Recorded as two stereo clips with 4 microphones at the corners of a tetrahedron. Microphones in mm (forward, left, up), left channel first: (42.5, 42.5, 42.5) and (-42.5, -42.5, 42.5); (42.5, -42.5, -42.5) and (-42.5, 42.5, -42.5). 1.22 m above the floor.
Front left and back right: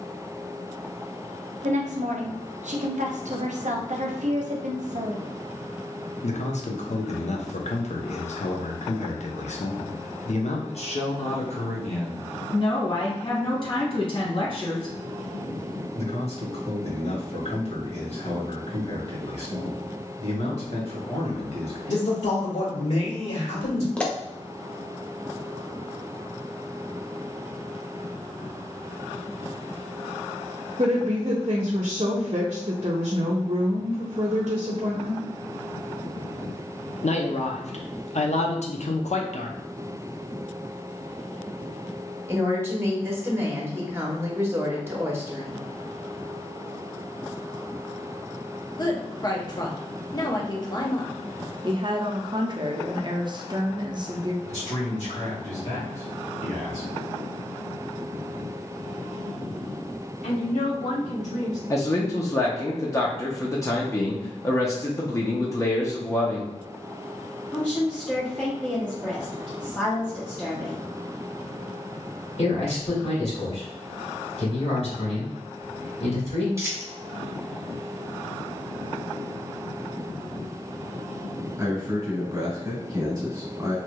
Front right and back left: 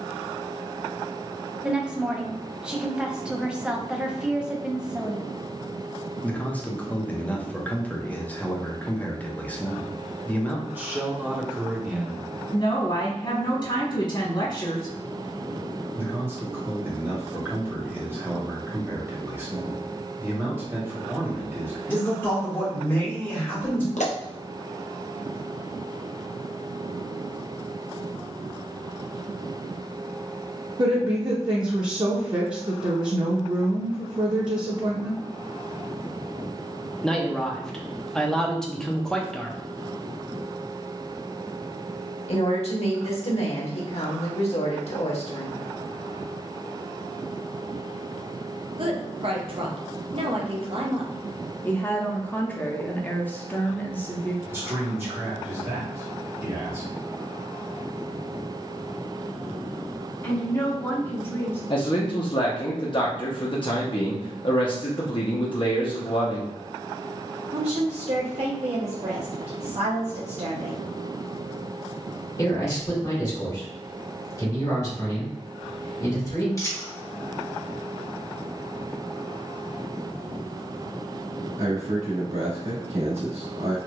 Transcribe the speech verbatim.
The next morning, she confessed to herself that her fears had been silly. The cost of clothing enough for comfort is, however, comparatively small. The amount shall not occur again. No, I have no time to attend lectures. The cost of clothing enough for comfort is, however, comparatively small. The amount spent for ornament is... Is the thought of what may happen to... Could it be that things were so fixed that there was no room for further disappointment? Night arrived. I allowed it to become quite dark. In order to meet this demand, he commonly resorted to oystering. Good, cried Trot. Now I can climb up. He had, on the contrary, an air of stern and severe... Strange craft is that? He asked. And no one can dream... As wind was lacking, the doctor, for the time being, arrested the bleeding with layers of wadding. Punchum stirred faintly in his breast, but he silenced it sternly. Ere I split my discourse, give me your arms, Carney. Into three. I refer to Nebraska, Kansas, Iowa.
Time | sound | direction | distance
1.6 | a woman speaking | 140° right | 0.7 m
6.2 | a man speaking | 30° left | 0.7 m
10.7 | a man speaking | 60° left | 0.9 m
12.5 | a woman speaking | 5° left | 1.7 m
15.9 | a man speaking | 65° left | 1.5 m
21.9 | a man speaking | 25° left | 1.8 m
24.0 | a pop | 35° right | 0.6 m
30.8 | a woman speaking | 170° right | 0.6 m
37.0 | a man speaking | 40° left | 0.6 m
42.3 | a woman speaking | 65° right | 0.9 m
48.8 | a woman speaking | 100° left | 0.7 m
51.6 | a woman speaking | 110° right | 0.5 m
54.4 | a man speaking | 65° left | 1.4 m
60.2 | a woman speaking | 25° left | 1.5 m
61.7 | a man speaking | 15° right | 0.6 m
67.5 | a woman speaking | 125° left | 0.7 m
72.4 | a man speaking | 15° left | 1.9 m
76.6 | a dropped coin | 90° right | 1.0 m
81.6 | a man speaking | 165° left | 1.5 m